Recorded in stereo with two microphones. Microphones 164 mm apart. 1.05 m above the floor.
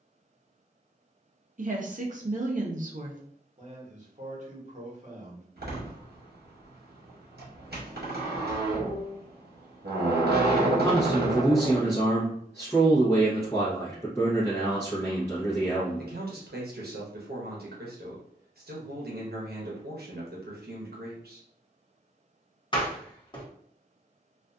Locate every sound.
1.6 s a woman speaking: 50° right (ahead or behind), 0.6 m
3.6 s a man speaking: 45° right (ahead or behind), 1.0 m
5.6 s a door slam: 75° right (ahead or behind), 0.9 m
10.8 s a man speaking: 15° left (ahead or behind), 0.8 m
16.0 s a man speaking: 70° right (ahead or behind), 0.8 m
22.7 s a door slam: 30° left (ahead or behind), 0.8 m